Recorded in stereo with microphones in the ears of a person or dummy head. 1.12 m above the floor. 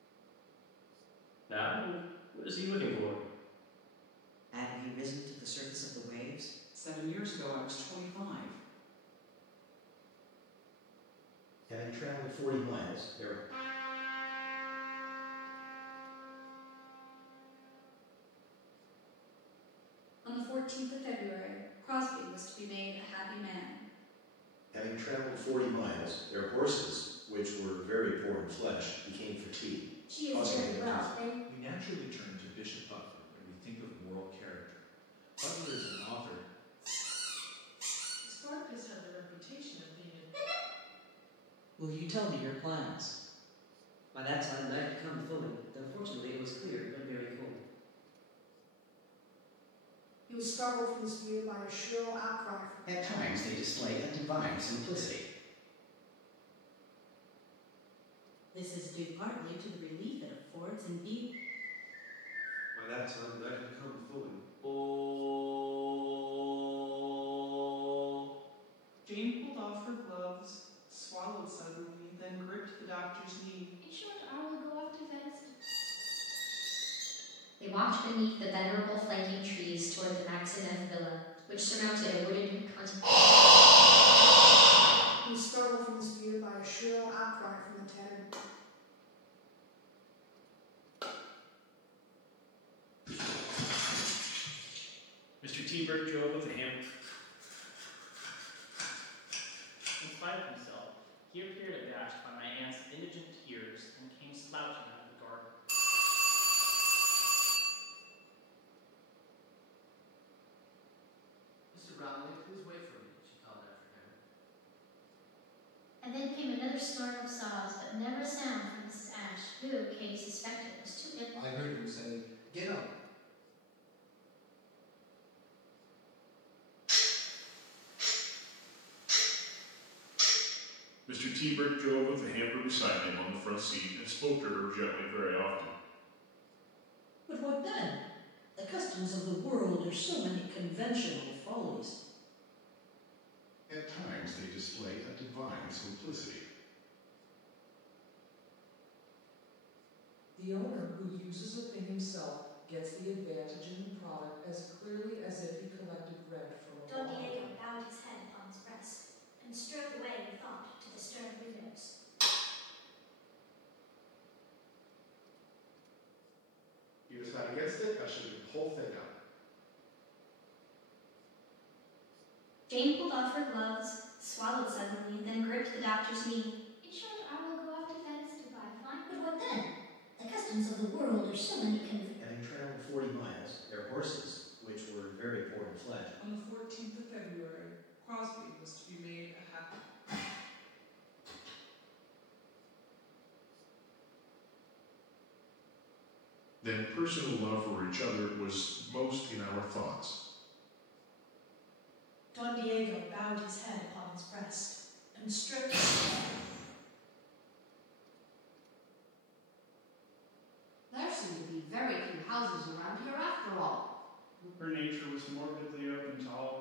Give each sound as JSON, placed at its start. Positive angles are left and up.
{"t": 1.5, "sound": "a man speaking", "side_deg": 30, "distance_m": 0.6}
{"t": 4.5, "sound": "a man speaking", "side_deg": -55, "distance_m": 0.5}
{"t": 6.8, "sound": "a woman speaking", "side_deg": -35, "distance_m": 0.9}
{"t": 11.7, "sound": "a man speaking", "side_deg": -10, "distance_m": 1.1}
{"t": 13.5, "sound": "a trumpet", "side_deg": -40, "distance_m": 0.6}
{"t": 20.2, "sound": "a woman speaking", "side_deg": 60, "distance_m": 1.4}
{"t": 24.7, "sound": "a man speaking", "side_deg": -55, "distance_m": 1.1}
{"t": 30.1, "sound": "a woman speaking", "side_deg": 25, "distance_m": 1.3}
{"t": 31.5, "sound": "a man speaking", "side_deg": 45, "distance_m": 0.6}
{"t": 35.4, "sound": "a squeak", "side_deg": -20, "distance_m": 0.7}
{"t": 38.2, "sound": "a woman speaking", "side_deg": -10, "distance_m": 1.1}
{"t": 40.3, "sound": "a giggle", "side_deg": -30, "distance_m": 0.7}
{"t": 41.8, "sound": "a woman speaking", "side_deg": -50, "distance_m": 0.6}
{"t": 44.1, "sound": "a man speaking", "side_deg": -25, "distance_m": 0.6}
{"t": 50.3, "sound": "a man speaking", "side_deg": -30, "distance_m": 1.1}
{"t": 52.9, "sound": "a man speaking", "side_deg": 20, "distance_m": 0.7}
{"t": 58.5, "sound": "a woman speaking", "side_deg": 10, "distance_m": 1.4}
{"t": 61.3, "sound": "a bird", "side_deg": -15, "distance_m": 0.8}
{"t": 62.8, "sound": "a man speaking", "side_deg": -10, "distance_m": 0.6}
{"t": 64.6, "sound": "singing", "side_deg": 20, "distance_m": 1.6}
{"t": 69.1, "sound": "a woman speaking", "side_deg": 15, "distance_m": 1.5}
{"t": 73.8, "sound": "a woman speaking", "side_deg": 45, "distance_m": 0.8}
{"t": 75.6, "sound": "a squeak", "side_deg": -65, "distance_m": 0.5}
{"t": 77.6, "sound": "a woman speaking", "side_deg": -5, "distance_m": 1.2}
{"t": 83.0, "sound": "breathing", "side_deg": -60, "distance_m": 1.5}
{"t": 85.2, "sound": "a man speaking", "side_deg": 55, "distance_m": 0.6}
{"t": 88.3, "sound": "chopping", "side_deg": -5, "distance_m": 0.6}
{"t": 93.1, "sound": "crumpling", "side_deg": 0, "distance_m": 1.6}
{"t": 95.4, "sound": "a man speaking", "side_deg": 60, "distance_m": 0.6}
{"t": 96.8, "sound": "scissors", "side_deg": 45, "distance_m": 0.8}
{"t": 100.0, "sound": "a man speaking", "side_deg": 65, "distance_m": 0.6}
{"t": 105.7, "sound": "a phone ringing", "side_deg": -70, "distance_m": 0.6}
{"t": 111.7, "sound": "a man speaking", "side_deg": 5, "distance_m": 1.8}
{"t": 116.0, "sound": "a woman speaking", "side_deg": 0, "distance_m": 1.7}
{"t": 121.3, "sound": "a man speaking", "side_deg": -25, "distance_m": 1.3}
{"t": 126.9, "sound": "ticking", "side_deg": -50, "distance_m": 1.2}
{"t": 131.1, "sound": "a man speaking", "side_deg": -75, "distance_m": 0.5}
{"t": 137.3, "sound": "a woman speaking", "side_deg": -5, "distance_m": 0.8}
{"t": 143.7, "sound": "a man speaking", "side_deg": -5, "distance_m": 1.6}
{"t": 150.4, "sound": "a woman speaking", "side_deg": -65, "distance_m": 1.0}
{"t": 156.9, "sound": "a woman speaking", "side_deg": 0, "distance_m": 1.6}
{"t": 162.2, "sound": "a clap", "side_deg": -55, "distance_m": 1.2}
{"t": 167.1, "sound": "a man speaking", "side_deg": 25, "distance_m": 0.7}
{"t": 172.7, "sound": "a woman speaking", "side_deg": -20, "distance_m": 1.4}
{"t": 176.8, "sound": "a woman speaking", "side_deg": 0, "distance_m": 1.7}
{"t": 179.1, "sound": "a woman speaking", "side_deg": -35, "distance_m": 1.3}
{"t": 182.2, "sound": "a man speaking", "side_deg": 25, "distance_m": 0.8}
{"t": 186.2, "sound": "a woman speaking", "side_deg": 30, "distance_m": 0.7}
{"t": 189.7, "sound": "a cupboard door", "side_deg": 20, "distance_m": 1.5}
{"t": 196.6, "sound": "a man speaking", "side_deg": 0, "distance_m": 0.8}
{"t": 202.3, "sound": "a woman speaking", "side_deg": 0, "distance_m": 1.8}
{"t": 205.7, "sound": "an explosion", "side_deg": -50, "distance_m": 0.9}
{"t": 210.9, "sound": "a woman speaking", "side_deg": -65, "distance_m": 0.8}
{"t": 214.6, "sound": "a man speaking", "side_deg": 5, "distance_m": 0.6}